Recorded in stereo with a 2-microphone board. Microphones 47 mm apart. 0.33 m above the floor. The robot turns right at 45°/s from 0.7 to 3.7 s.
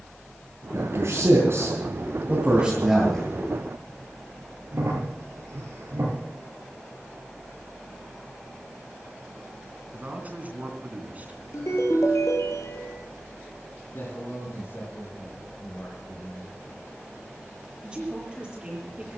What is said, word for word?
Chapter six, the First Valley. Vouchers were produced. That alone is exactly what we marked. Did you hope to escape because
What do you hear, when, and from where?
0.7 s a man speaking: 105° right, 3 m; by 3.2 s 5° left, 3 m
4.7 s a crack: 70° right (ahead or behind), 4 m
9.9 s a man speaking: 30° right (ahead or behind), 3 m
11.5 s a ringtone: 85° left, 3.5 m
13.9 s a man speaking: 55° left (ahead or behind), 4 m
17.8 s a woman speaking: 20° right (ahead or behind), 7.5 m